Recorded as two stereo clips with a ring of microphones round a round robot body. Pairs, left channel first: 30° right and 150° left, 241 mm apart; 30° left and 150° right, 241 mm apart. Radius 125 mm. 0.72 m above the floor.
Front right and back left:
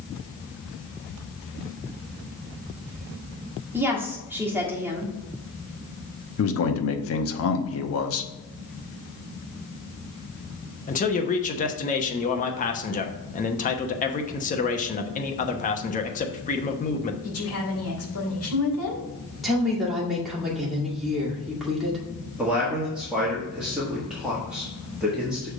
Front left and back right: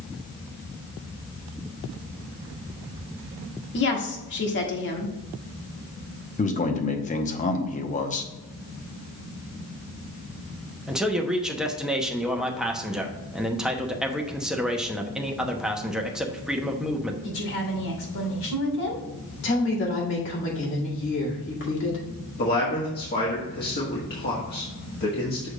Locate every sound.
3.7 s a woman speaking: 70° left, 1.5 m
6.4 s a man speaking: 25° right, 1.0 m
10.9 s a man speaking: 65° right, 0.9 m
17.2 s a woman speaking: 5° right, 2.5 m
19.4 s a woman speaking: 60° left, 2 m
22.4 s a man speaking: 65° left, 1.6 m